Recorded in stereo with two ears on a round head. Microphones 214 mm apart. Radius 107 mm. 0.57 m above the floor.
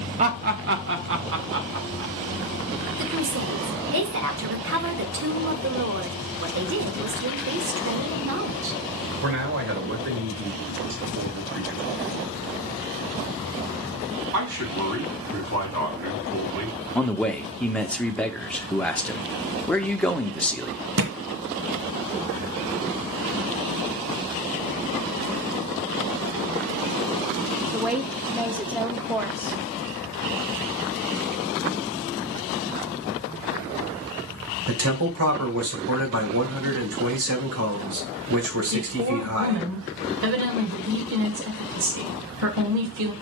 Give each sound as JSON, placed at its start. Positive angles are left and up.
{"t": 0.2, "sound": "laughter", "side_deg": -25, "distance_m": 0.8}
{"t": 3.0, "sound": "a woman speaking", "side_deg": -55, "distance_m": 1.7}
{"t": 9.2, "sound": "a man speaking", "side_deg": -50, "distance_m": 2.5}
{"t": 14.3, "sound": "a man speaking", "side_deg": -55, "distance_m": 4.5}
{"t": 16.9, "sound": "a man speaking", "side_deg": 5, "distance_m": 0.8}
{"t": 21.0, "sound": "a thud", "side_deg": -60, "distance_m": 1.3}
{"t": 27.7, "sound": "a woman speaking", "side_deg": -5, "distance_m": 0.6}
{"t": 34.7, "sound": "a man speaking", "side_deg": -65, "distance_m": 2.5}
{"t": 38.7, "sound": "a woman speaking", "side_deg": -55, "distance_m": 2.5}